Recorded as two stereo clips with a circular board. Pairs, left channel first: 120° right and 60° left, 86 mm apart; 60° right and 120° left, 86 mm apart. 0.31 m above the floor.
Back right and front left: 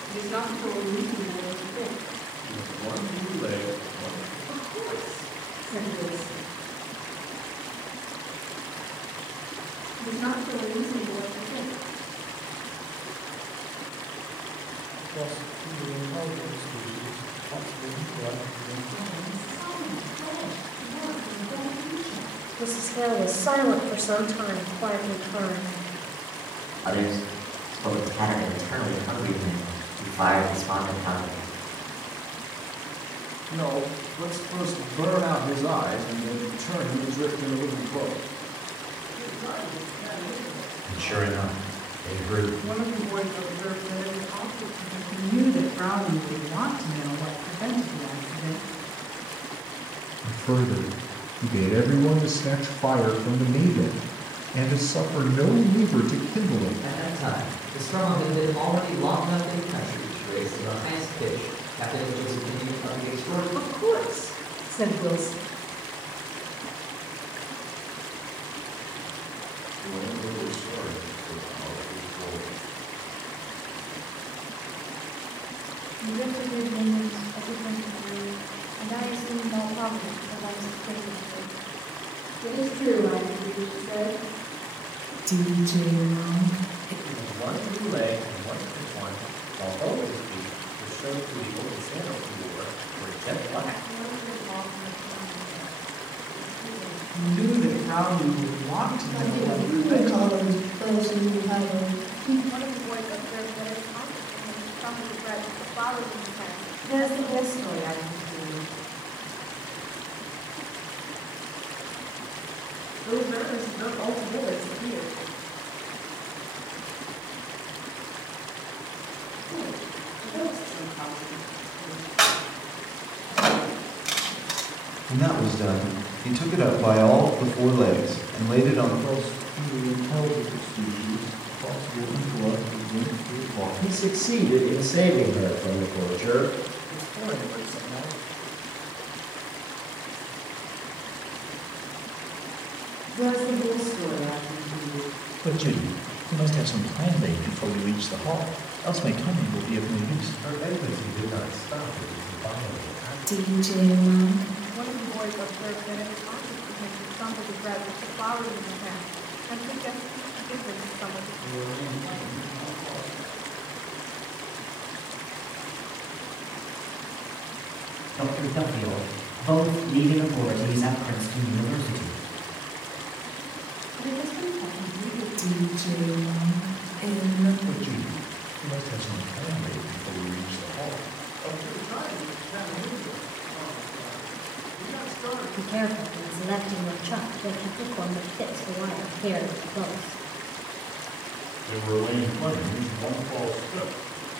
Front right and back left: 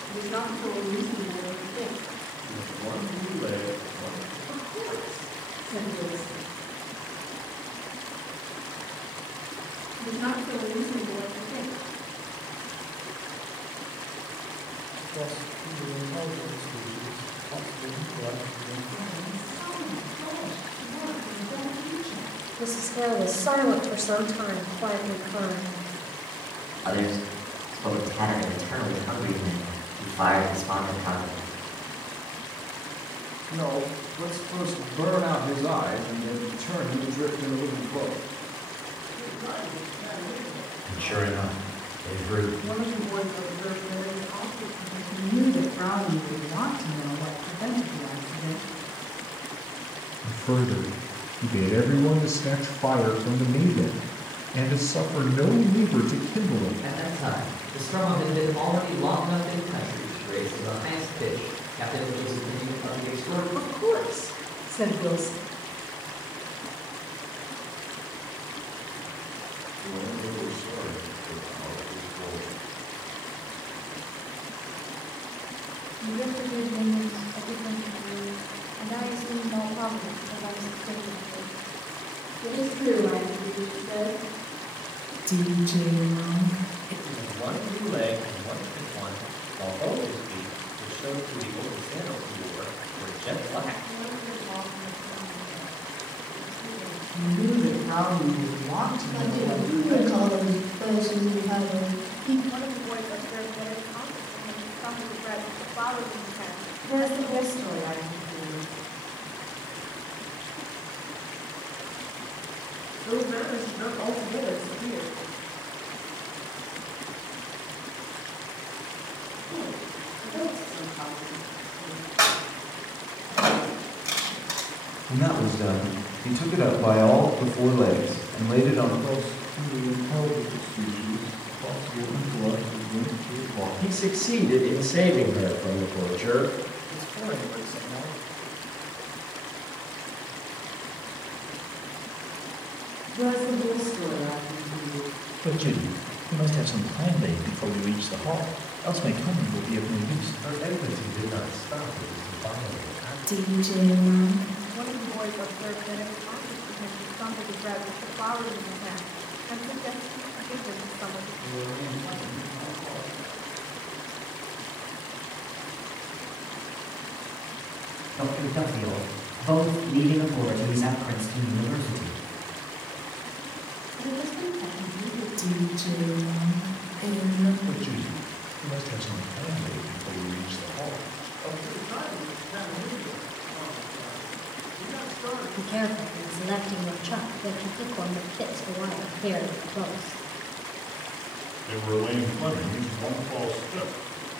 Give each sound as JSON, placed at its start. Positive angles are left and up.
{"t": 0.1, "sound": "a woman speaking", "azimuth_deg": -30, "distance_m": 1.9}
{"t": 2.4, "sound": "a man speaking", "azimuth_deg": 140, "distance_m": 2.5}
{"t": 4.5, "sound": "a woman speaking", "azimuth_deg": 100, "distance_m": 3.0}
{"t": 10.0, "sound": "a woman speaking", "azimuth_deg": -175, "distance_m": 3.0}
{"t": 15.1, "sound": "a man speaking", "azimuth_deg": 110, "distance_m": 1.6}
{"t": 18.9, "sound": "a woman speaking", "azimuth_deg": 100, "distance_m": 3.0}
{"t": 22.6, "sound": "a woman speaking", "azimuth_deg": 105, "distance_m": 1.3}
{"t": 26.9, "sound": "a man speaking", "azimuth_deg": 90, "distance_m": 3.0}
{"t": 33.5, "sound": "a man speaking", "azimuth_deg": 100, "distance_m": 2.0}
{"t": 39.1, "sound": "a man speaking", "azimuth_deg": 130, "distance_m": 4.0}
{"t": 40.9, "sound": "a man speaking", "azimuth_deg": -15, "distance_m": 1.6}
{"t": 42.6, "sound": "a woman speaking", "azimuth_deg": -10, "distance_m": 2.0}
{"t": 45.1, "sound": "a woman speaking", "azimuth_deg": -20, "distance_m": 1.6}
{"t": 50.2, "sound": "a man speaking", "azimuth_deg": -95, "distance_m": 1.4}
{"t": 56.8, "sound": "a man speaking", "azimuth_deg": 95, "distance_m": 3.0}
{"t": 63.5, "sound": "a woman speaking", "azimuth_deg": -130, "distance_m": 1.2}
{"t": 69.8, "sound": "a man speaking", "azimuth_deg": 150, "distance_m": 3.0}
{"t": 76.0, "sound": "a woman speaking", "azimuth_deg": -85, "distance_m": 1.0}
{"t": 82.4, "sound": "a woman speaking", "azimuth_deg": 170, "distance_m": 3.5}
{"t": 85.3, "sound": "a woman speaking", "azimuth_deg": 75, "distance_m": 1.2}
{"t": 87.0, "sound": "a man speaking", "azimuth_deg": 55, "distance_m": 1.7}
{"t": 93.9, "sound": "a woman speaking", "azimuth_deg": 140, "distance_m": 3.5}
{"t": 97.1, "sound": "a woman speaking", "azimuth_deg": 140, "distance_m": 2.5}
{"t": 99.1, "sound": "a woman speaking", "azimuth_deg": 95, "distance_m": 1.7}
{"t": 102.5, "sound": "a woman speaking", "azimuth_deg": -90, "distance_m": 1.2}
{"t": 106.8, "sound": "a woman speaking", "azimuth_deg": 135, "distance_m": 2.5}
{"t": 113.0, "sound": "a woman speaking", "azimuth_deg": -100, "distance_m": 1.6}
{"t": 119.4, "sound": "a woman speaking", "azimuth_deg": -175, "distance_m": 4.0}
{"t": 122.2, "sound": "a crack", "azimuth_deg": 145, "distance_m": 1.9}
{"t": 125.1, "sound": "a man speaking", "azimuth_deg": -50, "distance_m": 1.6}
{"t": 129.0, "sound": "a man speaking", "azimuth_deg": 175, "distance_m": 1.4}
{"t": 133.8, "sound": "a man speaking", "azimuth_deg": -140, "distance_m": 2.0}
{"t": 136.9, "sound": "a man speaking", "azimuth_deg": 5, "distance_m": 1.3}
{"t": 143.1, "sound": "a woman speaking", "azimuth_deg": 85, "distance_m": 3.5}
{"t": 145.4, "sound": "a man speaking", "azimuth_deg": 170, "distance_m": 1.1}
{"t": 150.4, "sound": "a man speaking", "azimuth_deg": -135, "distance_m": 1.7}
{"t": 153.3, "sound": "a woman speaking", "azimuth_deg": 155, "distance_m": 1.5}
{"t": 154.7, "sound": "a woman speaking", "azimuth_deg": 175, "distance_m": 1.2}
{"t": 161.4, "sound": "a man speaking", "azimuth_deg": 75, "distance_m": 3.5}
{"t": 168.2, "sound": "a man speaking", "azimuth_deg": 175, "distance_m": 3.0}
{"t": 174.0, "sound": "a woman speaking", "azimuth_deg": 115, "distance_m": 2.5}
{"t": 175.4, "sound": "a woman speaking", "azimuth_deg": 110, "distance_m": 1.8}
{"t": 177.7, "sound": "a man speaking", "azimuth_deg": -120, "distance_m": 1.4}
{"t": 181.6, "sound": "a man speaking", "azimuth_deg": 180, "distance_m": 3.0}
{"t": 185.6, "sound": "a woman speaking", "azimuth_deg": 40, "distance_m": 1.2}
{"t": 191.7, "sound": "a man speaking", "azimuth_deg": -155, "distance_m": 1.9}